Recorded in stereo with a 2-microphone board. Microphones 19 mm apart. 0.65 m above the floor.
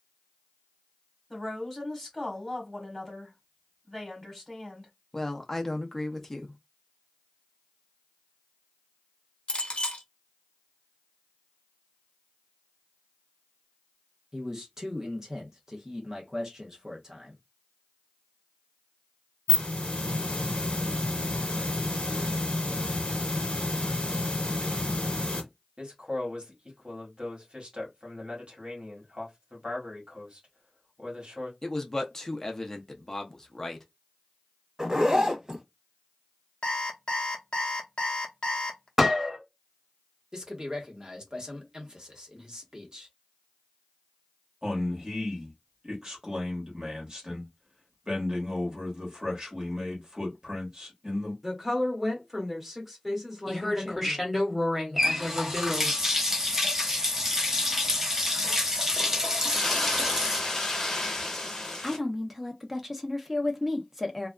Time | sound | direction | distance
1.3 | a woman speaking | 10° right (ahead or behind) | 1.4 m
5.1 | a woman speaking | 20° left (ahead or behind) | 0.5 m
9.5 | a clink | 60° left (ahead or behind) | 0.7 m
14.3 | a man speaking | 25° right (ahead or behind) | 0.6 m
19.5 | a hiss | 70° left (ahead or behind) | 1.0 m
25.8 | a man speaking | 55° right (ahead or behind) | 1.2 m
31.6 | a man speaking | 25° left (ahead or behind) | 0.5 m
34.8 | a zipper | 35° right (ahead or behind) | 0.6 m
36.6 | an alarm clock | 55° left (ahead or behind) | 0.7 m
39.0 | a gunshot | 10° right (ahead or behind) | 1.5 m
40.3 | a man speaking | 35° right (ahead or behind) | 1.1 m
44.6 | a man speaking | 35° right (ahead or behind) | 1.4 m
51.4 | a woman speaking | 10° right (ahead or behind) | 1.1 m
53.5 | a woman speaking | 5° right (ahead or behind) | 1.2 m
55.0 | a running tap | 20° right (ahead or behind) | 0.6 m
59.4 | a splash | 25° left (ahead or behind) | 0.8 m
61.8 | a woman speaking | 10° right (ahead or behind) | 0.6 m